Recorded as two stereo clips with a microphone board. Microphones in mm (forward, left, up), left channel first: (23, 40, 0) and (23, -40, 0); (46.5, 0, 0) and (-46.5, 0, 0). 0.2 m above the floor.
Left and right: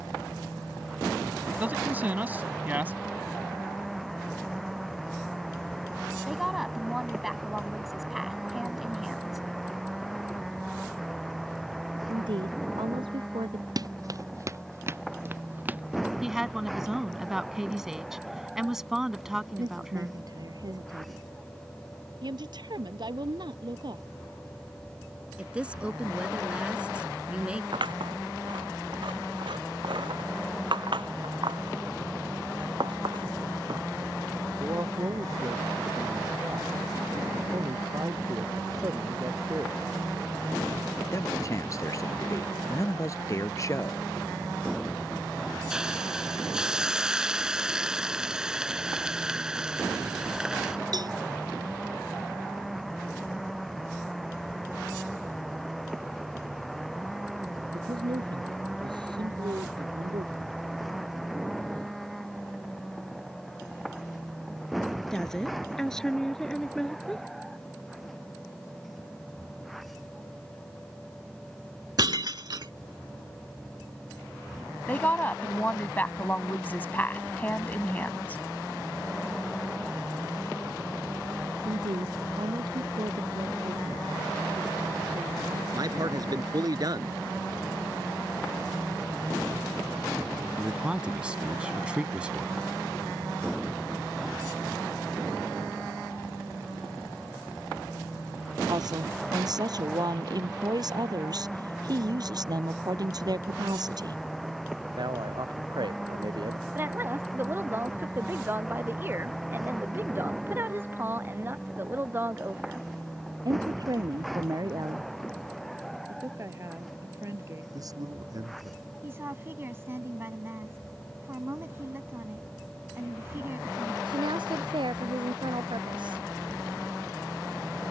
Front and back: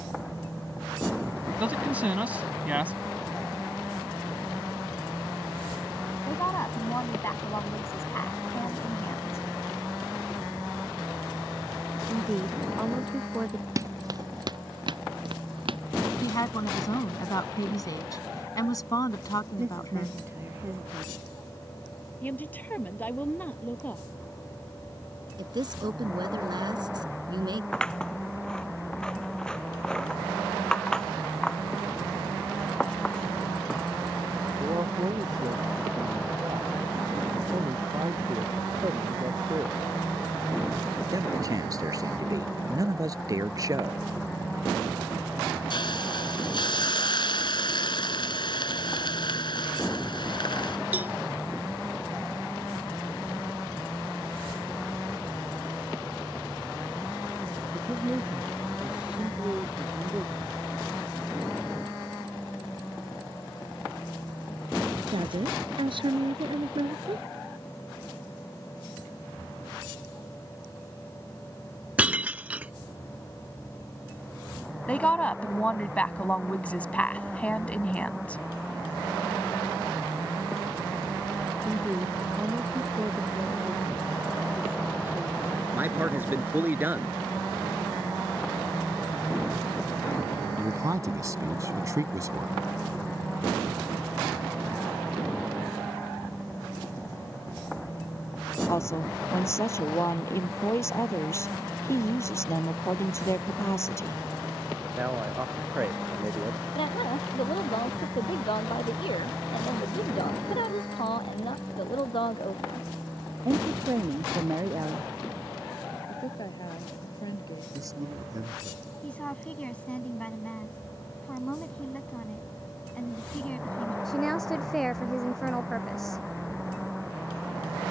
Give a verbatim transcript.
Does it concern us? Yes. We got up and wandered back along Lisa's path, hand in hand. Indeed, onward before the... He had one of his own, about Katie's age, and was fond of talking Missus about her. I am determined I will not look up. If this open weather lasts, you may... The devil chance there seemed to be. None of us dared show. Determination is simply an undertaking. Does it? asked Henrietta unequivocally. They got up and wandered back along Wiggs's path, hand in hand. Indeed, almost before the door opened, he said slowly, "My part has been fully done." In reply to this speech, a retreat was ordered. Also, when such a one employs others, he uses them according to their capacity. Now I often pray that I may be able... But at last, the little dog took the big dog by the ear, and then the big dog put out his paw and knocked the little dog over. Enter training for Mary Ellen. The book I have, a friend gave. The small pamphlet. He saw a figure standing by the mast. For a moment he looked on it, and then the figure became... She now stood fair for his infernal purpose.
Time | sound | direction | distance
1.6 | a man speaking | 125° right | ?
6.3 | a woman speaking | 5° right | ?
12.1 | a woman speaking | 100° right | ?
13.8 | running footsteps | 125° right | ?
16.2 | a woman speaking | 10° right | ?
19.6 | a woman speaking | 120° right | ?
22.2 | a woman speaking | 70° right | ?
25.4 | a woman speaking | 160° right | ?
27.7 | scissors | 80° right | ?
34.6 | a man speaking | 135° right | ?
41.1 | a man speaking | 135° left | ?
45.7 | a hiss | 10° right | ?
50.9 | a cowbell | 110° right | ?
57.7 | a man speaking | 100° right | ?
65.1 | a woman speaking | 175° left | ?
72.0 | breaking glass | 105° right | ?
74.9 | a woman speaking | 55° left | ?
81.7 | a woman speaking | 115° right | ?
85.8 | a man speaking | 115° right | ?
90.6 | a man speaking | 155° right | ?
98.7 | a woman speaking | 60° right | ?
105.0 | a man speaking | 110° right | ?
106.8 | a woman speaking | 25° right | ?
113.5 | a woman speaking | 125° right | ?
116.1 | a woman speaking | 40° right | ?
117.7 | a man speaking | 130° right | ?
119.0 | a woman speaking | 65° right | ?
124.0 | a woman speaking | 85° right | ?